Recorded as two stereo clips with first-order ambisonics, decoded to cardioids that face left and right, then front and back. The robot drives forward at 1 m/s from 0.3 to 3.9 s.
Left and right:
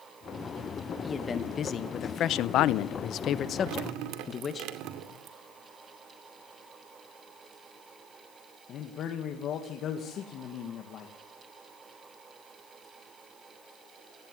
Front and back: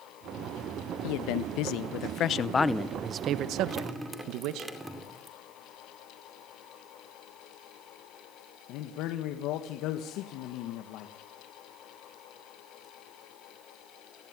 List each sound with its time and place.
1.0 s a man speaking: 20° left, 1.8 m; by 4.7 s 155° left, 1.4 m
3.7 s dripping: 95° right, 2 m; by 5.4 s 105° right, 2.5 m
8.7 s a man speaking: 35° left, 1.9 m